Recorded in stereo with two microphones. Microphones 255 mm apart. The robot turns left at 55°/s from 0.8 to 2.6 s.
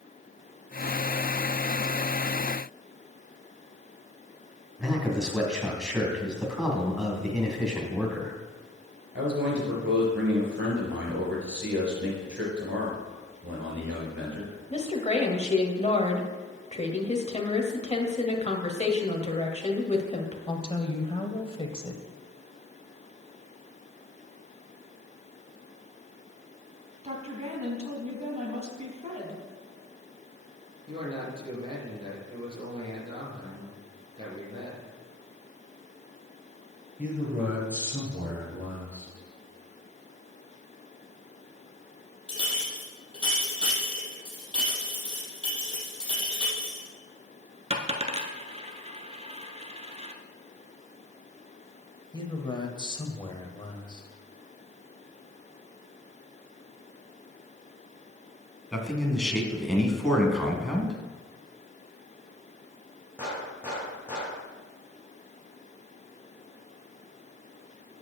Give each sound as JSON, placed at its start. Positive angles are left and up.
{"t": 4.8, "sound": "a man speaking", "side_deg": -5, "distance_m": 2.5}
{"t": 9.2, "sound": "a man speaking", "side_deg": -45, "distance_m": 4.0}
{"t": 14.7, "sound": "a woman speaking", "side_deg": 25, "distance_m": 1.2}
{"t": 20.5, "sound": "a woman speaking", "side_deg": 20, "distance_m": 1.1}
{"t": 27.0, "sound": "a woman speaking", "side_deg": -25, "distance_m": 2.0}
{"t": 30.9, "sound": "a man speaking", "side_deg": -20, "distance_m": 4.0}
{"t": 37.0, "sound": "a man speaking", "side_deg": -5, "distance_m": 4.0}
{"t": 42.3, "sound": "a clink", "side_deg": 5, "distance_m": 4.5}
{"t": 47.7, "sound": "a dropped coin", "side_deg": -25, "distance_m": 0.9}
{"t": 52.1, "sound": "a man speaking", "side_deg": 15, "distance_m": 1.1}
{"t": 58.7, "sound": "a man speaking", "side_deg": 0, "distance_m": 2.0}
{"t": 63.2, "sound": "a gunshot", "side_deg": -5, "distance_m": 3.5}